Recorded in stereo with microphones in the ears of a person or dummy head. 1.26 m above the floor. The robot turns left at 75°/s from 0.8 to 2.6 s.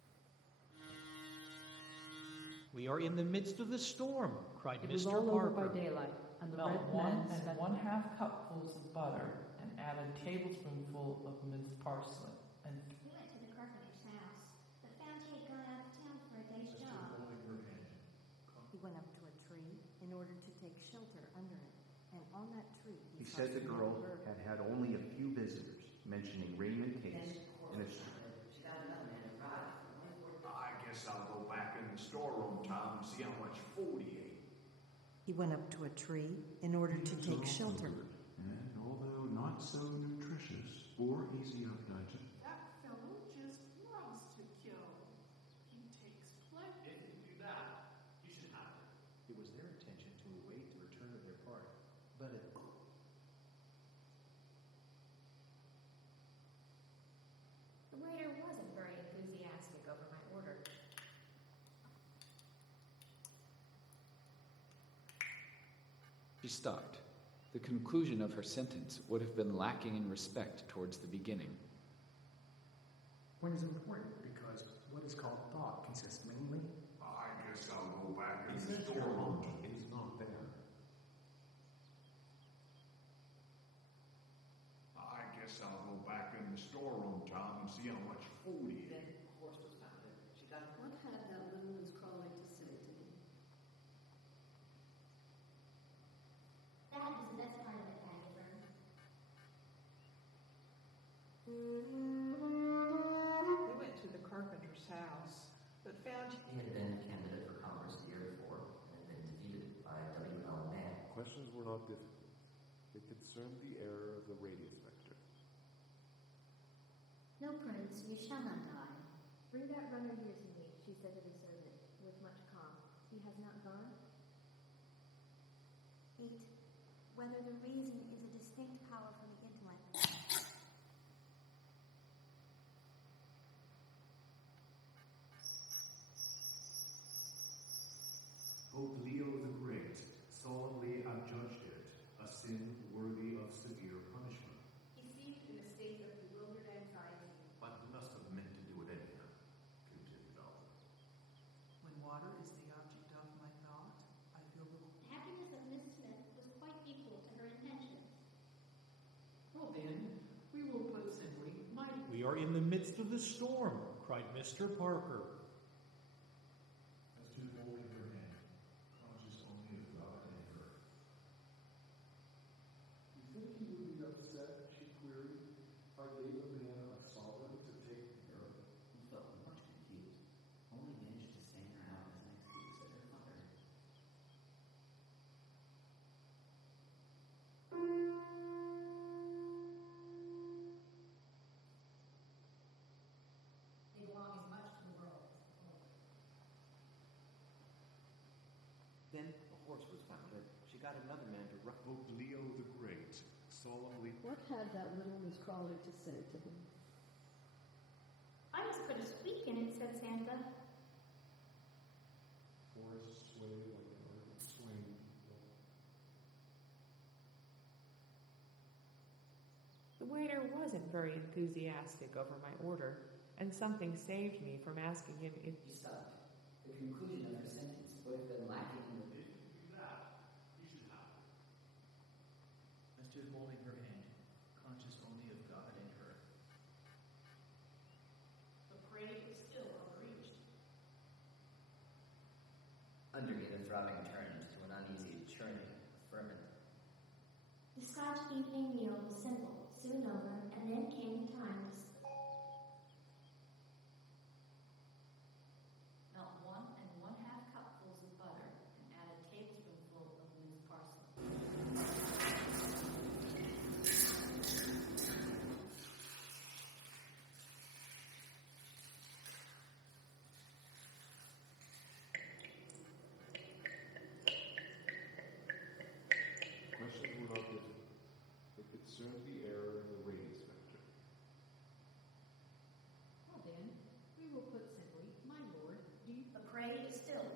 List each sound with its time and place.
0.9 s footsteps: 30° right (ahead or behind), 2 m; by 1.0 s 25° right (ahead or behind), 2 m
2.7 s a man speaking: 5° right (ahead or behind), 0.5 m
4.8 s a woman speaking: centre (ahead or behind), 0.8 m
6.5 s a woman speaking: 5° left (ahead or behind), 1.4 m
13.0 s a woman speaking: 65° right (ahead or behind), 1.6 m
16.7 s a man speaking: 60° right (ahead or behind), 1.9 m
18.7 s a woman speaking: 10° left (ahead or behind), 0.9 m
23.2 s a man speaking: 80° right, 0.8 m
27.1 s a man speaking: 55° right (ahead or behind), 6 m
30.4 s a man speaking: 5° right (ahead or behind), 3 m
35.3 s a woman speaking: 35° right (ahead or behind), 0.5 m
36.9 s a man speaking: 65° left (ahead or behind), 1.0 m
42.3 s a woman speaking: 65° right (ahead or behind), 2 m
46.8 s a man speaking: 50° right (ahead or behind), 5 m
49.3 s a man speaking: 25° right (ahead or behind), 1.7 m
52.5 s a pop: 80° right, 4.5 m
57.9 s a woman speaking: 65° right (ahead or behind), 1.8 m
60.6 s crushing: 85° left, 1.1 m
66.4 s a man speaking: centre (ahead or behind), 0.7 m
73.4 s a man speaking: 70° left (ahead or behind), 1.3 m
77.0 s a man speaking: 75° right (ahead or behind), 3.5 m
78.5 s a man speaking: 45° left (ahead or behind), 1.8 m
85.0 s a man speaking: 40° left (ahead or behind), 1.6 m
88.9 s a man speaking: 30° left (ahead or behind), 3.5 m
90.8 s a woman speaking: 75° left (ahead or behind), 2.5 m
96.9 s a woman speaking: 75° right (ahead or behind), 6 m
101.5 s a flute: 15° left (ahead or behind), 0.8 m
103.7 s a woman speaking: centre (ahead or behind), 1.2 m
106.5 s a man speaking: 80° right, 5 m
111.0 s a man speaking: 10° left (ahead or behind), 0.7 m
117.4 s a woman speaking: 20° right (ahead or behind), 2 m
119.5 s a woman speaking: 55° left (ahead or behind), 0.9 m
126.2 s a woman speaking: 75° left (ahead or behind), 0.9 m
129.9 s scissors: 60° left (ahead or behind), 0.6 m
135.4 s a bird: 85° right, 3.5 m
138.7 s a man speaking: 80° right, 3.5 m
145.0 s a woman speaking: 40° left (ahead or behind), 4 m
147.6 s a man speaking: 80° right, 2.5 m
151.8 s a woman speaking: 80° right, 1.8 m
155.0 s a woman speaking: 35° left (ahead or behind), 2.5 m
159.5 s a woman speaking: 55° right (ahead or behind), 3 m
162.1 s a man speaking: 40° right (ahead or behind), 0.9 m
167.2 s a man speaking: 80° right, 6 m
173.2 s a man speaking: 15° right (ahead or behind), 3.5 m
178.2 s a man speaking: 25° left (ahead or behind), 3 m
182.4 s a violin: 15° right (ahead or behind), 2 m
187.7 s a piano: 65° right (ahead or behind), 4.5 m
193.9 s a woman speaking: 80° right, 5 m
199.1 s a man speaking: 30° right (ahead or behind), 0.7 m
201.8 s a man speaking: 40° left (ahead or behind), 1.1 m
204.2 s a woman speaking: 15° left (ahead or behind), 0.6 m
208.5 s a woman speaking: 50° left (ahead or behind), 2.0 m
212.6 s a man speaking: 65° right (ahead or behind), 1.4 m
214.4 s keys jangling: 85° right, 6 m
220.0 s a woman speaking: 35° right (ahead or behind), 0.7 m
225.6 s a man speaking: 50° right (ahead or behind), 5 m
229.1 s a man speaking: 55° right (ahead or behind), 4 m
233.0 s a man speaking: 55° right (ahead or behind), 2 m
238.7 s a woman speaking: 45° left (ahead or behind), 4 m
243.1 s a man speaking: 55° left (ahead or behind), 2.0 m
247.8 s a woman speaking: 30° right (ahead or behind), 3 m
251.9 s a ringtone: 80° right, 6 m
256.1 s a woman speaking: 55° right (ahead or behind), 3 m
261.2 s chewing: 70° right (ahead or behind), 2.5 m
265.7 s chopping: 60° right (ahead or behind), 5 m
272.1 s dripping: 55° right (ahead or behind), 0.8 m
276.6 s a man speaking: 20° left (ahead or behind), 1.5 m
283.3 s a woman speaking: 55° left (ahead or behind), 1.3 m
286.3 s a woman speaking: 70° right (ahead or behind), 3 m